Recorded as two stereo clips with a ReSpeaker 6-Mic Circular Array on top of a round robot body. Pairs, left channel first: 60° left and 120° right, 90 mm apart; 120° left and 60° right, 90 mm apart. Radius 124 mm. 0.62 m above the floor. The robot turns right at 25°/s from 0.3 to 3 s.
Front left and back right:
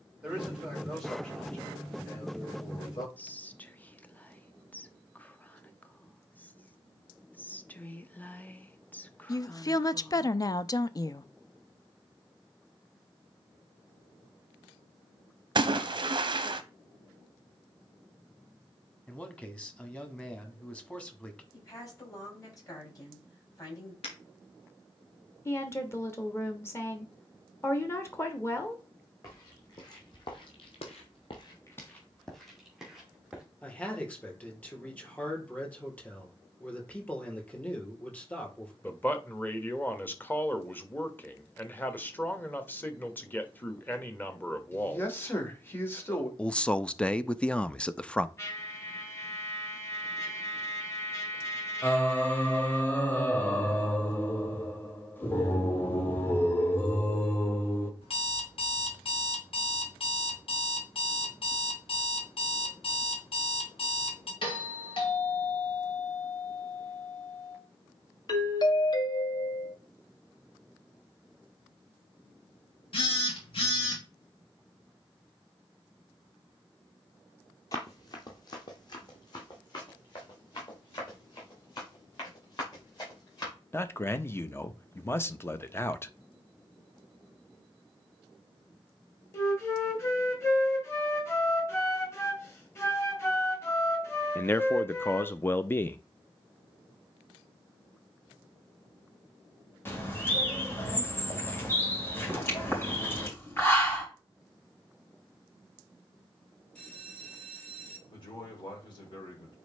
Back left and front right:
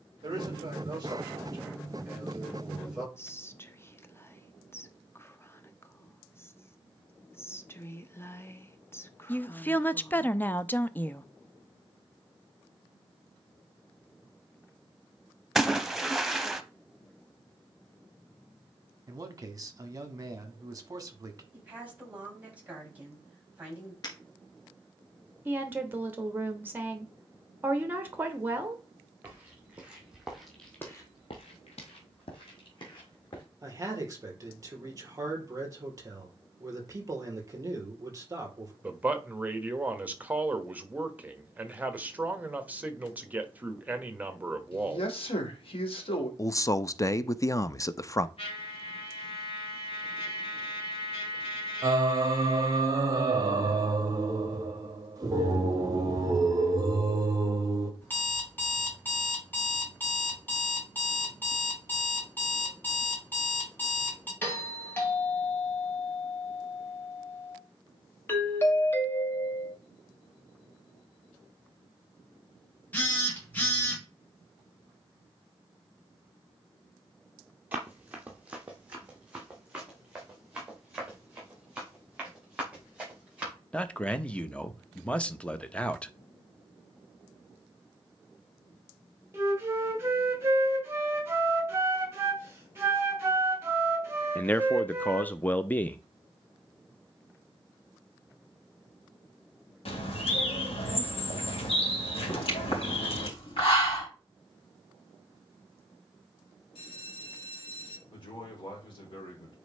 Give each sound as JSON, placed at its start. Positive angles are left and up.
{"t": 0.2, "sound": "a man speaking", "azimuth_deg": -45, "distance_m": 4.0}
{"t": 3.2, "sound": "whispering", "azimuth_deg": 105, "distance_m": 1.0}
{"t": 9.3, "sound": "a woman speaking", "azimuth_deg": 60, "distance_m": 0.6}
{"t": 15.6, "sound": "a splash", "azimuth_deg": -145, "distance_m": 0.9}
{"t": 19.1, "sound": "a man speaking", "azimuth_deg": -15, "distance_m": 1.6}
{"t": 21.5, "sound": "a woman speaking", "azimuth_deg": 10, "distance_m": 5.5}
{"t": 24.0, "sound": "breaking glass", "azimuth_deg": 70, "distance_m": 2.0}
{"t": 25.4, "sound": "a woman speaking", "azimuth_deg": 5, "distance_m": 1.3}
{"t": 29.2, "sound": "footsteps", "azimuth_deg": 10, "distance_m": 2.5}
{"t": 33.6, "sound": "a man speaking", "azimuth_deg": -10, "distance_m": 3.0}
{"t": 38.8, "sound": "a man speaking", "azimuth_deg": 5, "distance_m": 1.3}
{"t": 44.7, "sound": "a man speaking", "azimuth_deg": 125, "distance_m": 2.0}
{"t": 46.4, "sound": "a man speaking", "azimuth_deg": 130, "distance_m": 0.6}
{"t": 48.4, "sound": "a trumpet", "azimuth_deg": 120, "distance_m": 2.5}
{"t": 51.8, "sound": "singing", "azimuth_deg": -10, "distance_m": 1.1}
{"t": 58.0, "sound": "an alarm clock", "azimuth_deg": 50, "distance_m": 2.5}
{"t": 64.4, "sound": "a doorbell", "azimuth_deg": 55, "distance_m": 3.0}
{"t": 68.3, "sound": "a doorbell", "azimuth_deg": 65, "distance_m": 1.9}
{"t": 72.9, "sound": "a phone buzzing", "azimuth_deg": 45, "distance_m": 3.0}
{"t": 77.7, "sound": "running footsteps", "azimuth_deg": 10, "distance_m": 0.7}
{"t": 83.7, "sound": "a man speaking", "azimuth_deg": 60, "distance_m": 0.9}
{"t": 89.3, "sound": "a flute", "azimuth_deg": 0, "distance_m": 2.0}
{"t": 94.3, "sound": "a man speaking", "azimuth_deg": 75, "distance_m": 0.6}
{"t": 99.8, "sound": "a bird", "azimuth_deg": 125, "distance_m": 1.9}
{"t": 102.3, "sound": "a pop", "azimuth_deg": 125, "distance_m": 4.0}
{"t": 106.8, "sound": "a bell", "azimuth_deg": 140, "distance_m": 3.0}
{"t": 108.1, "sound": "a man speaking", "azimuth_deg": 90, "distance_m": 2.5}